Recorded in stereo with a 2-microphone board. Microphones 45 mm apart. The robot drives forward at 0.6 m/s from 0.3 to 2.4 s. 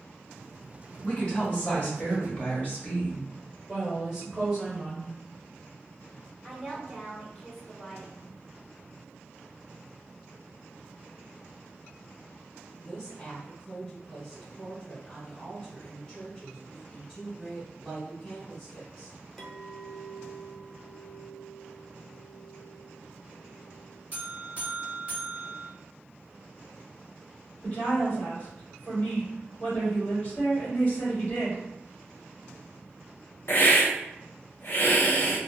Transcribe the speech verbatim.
We could tell the size fairly by our speed. Well, I suppose I'm on. I knelt down and kissed the light. This act the clergy placed a portrait on the altar in the churches between two great lighted candlesticks. The Giles asked, for me, whether he lives there, and they said he did.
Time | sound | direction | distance
1.0 | a woman speaking | 30° left (ahead or behind) | 1.8 m
3.7 | a woman speaking | 10° right (ahead or behind) | 0.9 m
6.4 | a woman speaking | 10° left (ahead or behind) | 0.9 m
12.8 | a woman speaking | 15° left (ahead or behind) | 1.2 m
19.4 | a clink | centre (ahead or behind) | 0.7 m
24.1 | a buzzer | 25° right (ahead or behind) | 1.3 m
27.6 | a woman speaking | 25° left (ahead or behind) | 1.6 m
33.5 | a hiss | 50° left (ahead or behind) | 0.7 m